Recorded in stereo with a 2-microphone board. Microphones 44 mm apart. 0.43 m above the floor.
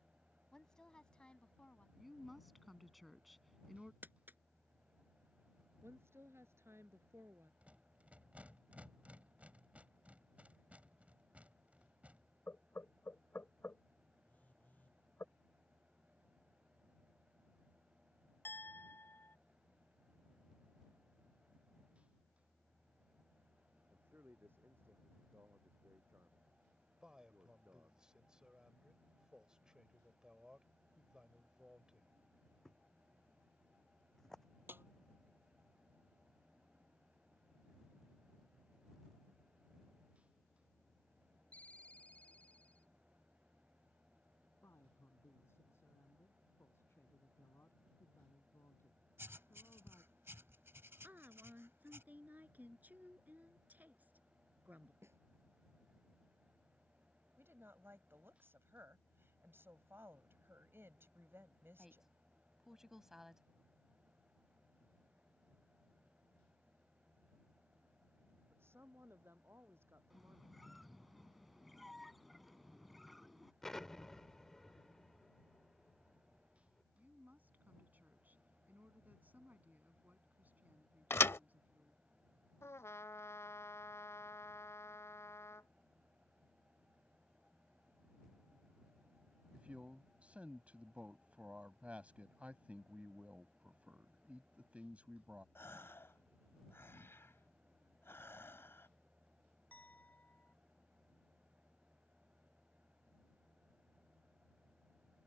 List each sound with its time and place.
0.5 s a woman speaking: 15° left (ahead or behind); by 1.9 s 30° left (ahead or behind)
2.0 s a woman speaking: centre (ahead or behind)
4.0 s crumpling: 50° right (ahead or behind)
5.8 s a woman speaking: 70° right (ahead or behind)
7.6 s a rattle: 35° right (ahead or behind)
12.5 s knocking: 55° left (ahead or behind)
14.2 s a phone buzzing: 40° left (ahead or behind)
18.4 s a clink: 65° left (ahead or behind)
23.9 s a man speaking: 55° right (ahead or behind)
27.0 s a man speaking: 20° right (ahead or behind)
32.6 s a thud: 10° left (ahead or behind)
34.7 s a snare drum: 55° right (ahead or behind)
41.5 s a ringtone: 35° left (ahead or behind)
44.6 s a man speaking: 75° left (ahead or behind)
49.2 s writing: 70° right (ahead or behind)
51.0 s a woman speaking: 40° right (ahead or behind)
55.0 s a snare drum: 85° right
57.4 s a woman speaking: 65° right (ahead or behind)
61.8 s a woman speaking: 10° right (ahead or behind)
68.5 s a woman speaking: 65° right (ahead or behind)
70.1 s a squeak: centre (ahead or behind)
73.6 s an explosion: 10° left (ahead or behind)
77.0 s a woman speaking: 40° right (ahead or behind)
81.1 s a thud: 70° left (ahead or behind)
82.6 s a trumpet: 80° left
89.5 s a man speaking: 30° right (ahead or behind)
95.5 s a gasp: 70° left (ahead or behind)
99.7 s a clink: 40° left (ahead or behind)